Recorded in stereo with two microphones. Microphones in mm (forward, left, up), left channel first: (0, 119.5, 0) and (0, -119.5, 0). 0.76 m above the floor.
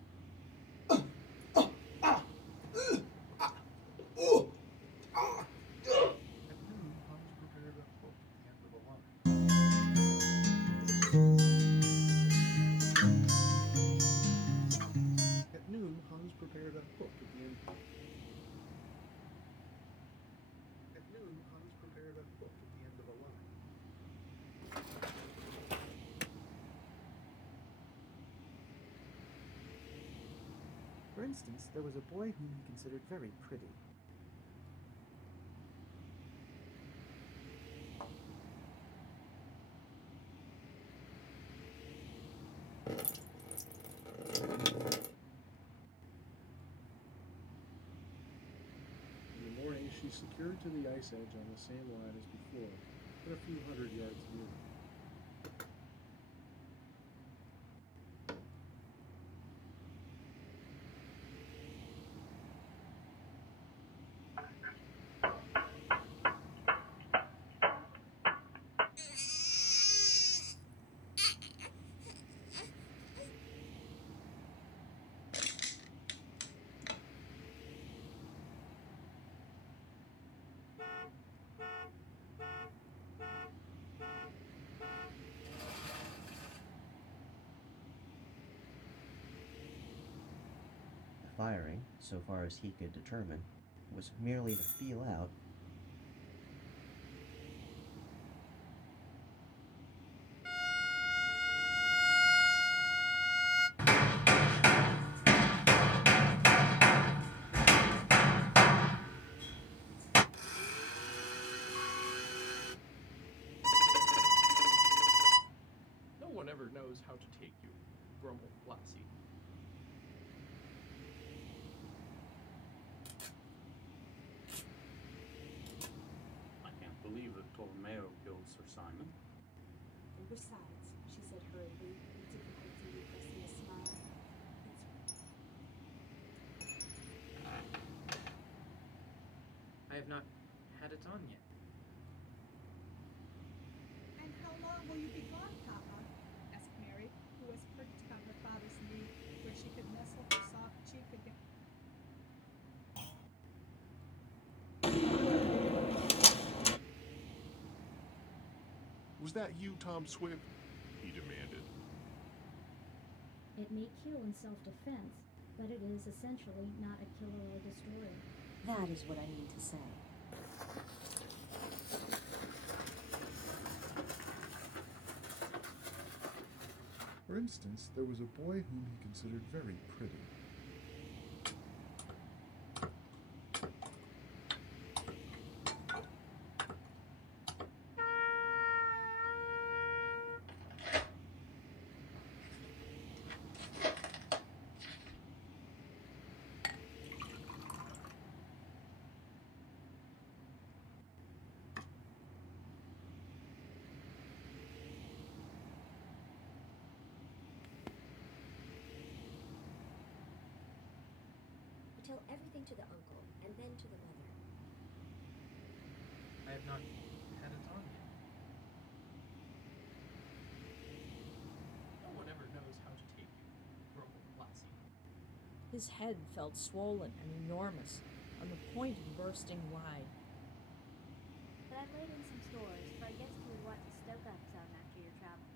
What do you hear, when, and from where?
0.9 s a shout: 45° left (ahead or behind), 2.5 m
6.5 s a man speaking: 55° left (ahead or behind), 3 m
9.2 s a guitar: 55° right (ahead or behind), 1.3 m
15.5 s a man speaking: 30° right (ahead or behind), 0.7 m
17.7 s a thud: 35° left (ahead or behind), 1.3 m
20.9 s a man speaking: 55° left (ahead or behind), 3.5 m
24.6 s running footsteps: 15° right (ahead or behind), 2 m; by 25.9 s 30° right (ahead or behind), 1.6 m
26.2 s a clap: 45° left (ahead or behind), 0.7 m
31.2 s a man speaking: 10° right (ahead or behind), 0.8 m
38.0 s a thud: 15° left (ahead or behind), 1.1 m
42.9 s dripping: 15° left (ahead or behind), 1.1 m
49.3 s a man speaking: 60° left (ahead or behind), 1.2 m
55.4 s knocking: 45° right (ahead or behind), 2.5 m
58.3 s a cupboard door: 15° right (ahead or behind), 0.8 m
64.4 s hammering: 20° right (ahead or behind), 0.7 m
69.0 s a baby crying: 45° left (ahead or behind), 0.6 m
75.3 s crushing: 50° left (ahead or behind), 0.6 m
80.8 s an alarm: 40° left (ahead or behind), 3 m
85.4 s a sliding door: 25° left (ahead or behind), 2.5 m
91.2 s a man speaking: 30° right (ahead or behind), 0.7 m
94.5 s a doorbell: 55° left (ahead or behind), 1.5 m
100.5 s a violin: centre (ahead or behind), 0.8 m
103.8 s hammering: 5° left (ahead or behind), 1.2 m
110.3 s a blender: 65° right (ahead or behind), 1.0 m
111.8 s a squeak: 50° left (ahead or behind), 1.7 m
113.6 s a violin: 10° right (ahead or behind), 0.5 m
116.2 s a woman speaking: 5° right (ahead or behind), 1.0 m
123.0 s tearing paper: 20° right (ahead or behind), 1.6 m
126.6 s a man speaking: 5° right (ahead or behind), 2.0 m
130.2 s a woman speaking: 25° left (ahead or behind), 3 m
133.8 s a dropped coin: 25° left (ahead or behind), 0.6 m
137.4 s a squeak: 45° left (ahead or behind), 2.5 m
139.9 s a man speaking: 70° left (ahead or behind), 1.3 m
144.2 s a woman speaking: 40° left (ahead or behind), 1.2 m
150.3 s a snare drum: 55° left (ahead or behind), 1.7 m
153.0 s a clunk: 40° left (ahead or behind), 1.6 m
154.8 s a door slam: 25° left (ahead or behind), 0.5 m
159.2 s a man speaking: centre (ahead or behind), 0.7 m
163.6 s a woman speaking: 45° left (ahead or behind), 0.7 m
168.6 s a woman speaking: 20° right (ahead or behind), 1.1 m
170.3 s running footsteps: 10° left (ahead or behind), 1.3 m; by 177.2 s 50° left (ahead or behind), 3 m
177.3 s a man speaking: 45° right (ahead or behind), 0.7 m
181.4 s chopping: 50° left (ahead or behind), 3.5 m
188.0 s a trumpet: 35° left (ahead or behind), 0.9 m
190.5 s tearing paper: 40° right (ahead or behind), 1.9 m
196.6 s a clink: 75° left (ahead or behind), 0.7 m
201.8 s chopping: 60° left (ahead or behind), 0.9 m
207.6 s a crack: centre (ahead or behind), 0.6 m
211.9 s a woman speaking: 35° left (ahead or behind), 1.5 m
216.4 s a man speaking: 55° left (ahead or behind), 3 m
222.0 s a woman speaking: 50° left (ahead or behind), 3.5 m
225.7 s a woman speaking: 20° left (ahead or behind), 0.5 m
231.7 s a woman speaking: 10° right (ahead or behind), 1.5 m